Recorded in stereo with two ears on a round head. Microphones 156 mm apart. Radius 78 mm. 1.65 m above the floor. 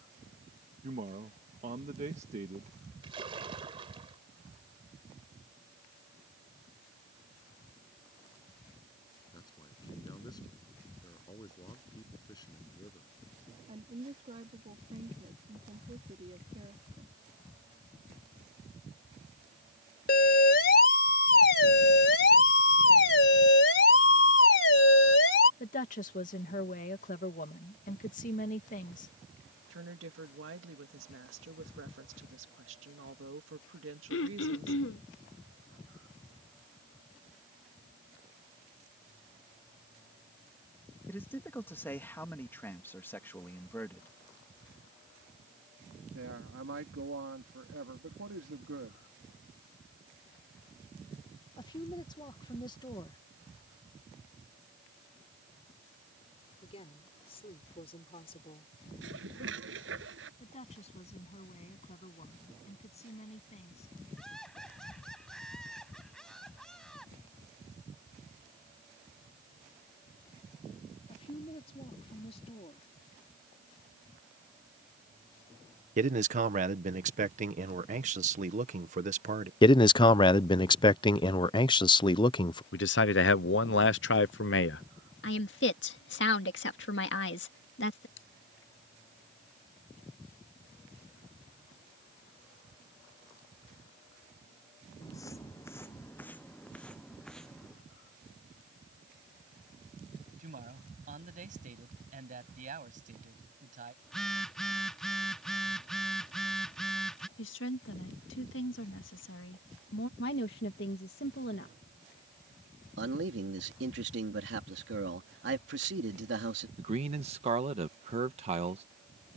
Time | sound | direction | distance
0.8 | a man speaking | 40° right (ahead or behind) | ?
3.0 | a splash | 30° right (ahead or behind) | ?
9.3 | a man speaking | 25° left (ahead or behind) | ?
13.7 | a woman speaking | 35° right (ahead or behind) | ?
20.1 | a siren | 60° left (ahead or behind) | ?
25.6 | a woman speaking | 45° left (ahead or behind) | ?
29.7 | a woman speaking | 80° right | ?
34.1 | throat clearing | 75° left (ahead or behind) | ?
41.1 | a man speaking | 10° left (ahead or behind) | ?
46.1 | a man speaking | 90° right | ?
51.6 | a woman speaking | 25° left (ahead or behind) | ?
56.6 | a woman speaking | 35° left (ahead or behind) | ?
59.0 | dishes clattering | 75° right (ahead or behind) | ?
60.4 | a woman speaking | 40° left (ahead or behind) | ?
64.2 | laughter | 5° left (ahead or behind) | ?
71.1 | a woman speaking | 35° left (ahead or behind) | ?
76.0 | a man speaking | 45° right (ahead or behind) | ?
79.6 | a man speaking | 25° left (ahead or behind) | ?
82.7 | a man speaking | 75° left (ahead or behind) | ?
85.2 | a woman speaking | 70° left (ahead or behind) | ?
88.2 | chewing | 80° left | ?
95.0 | footsteps | 20° left (ahead or behind) | ?
100.4 | a man speaking | 50° right (ahead or behind) | ?
104.0 | a phone buzzing | centre (ahead or behind) | ?
107.4 | a woman speaking | 80° left | ?
110.2 | a woman speaking | 60° left (ahead or behind) | ?
113.0 | a man speaking | 75° right (ahead or behind) | ?
116.8 | a man speaking | 40° right (ahead or behind) | ?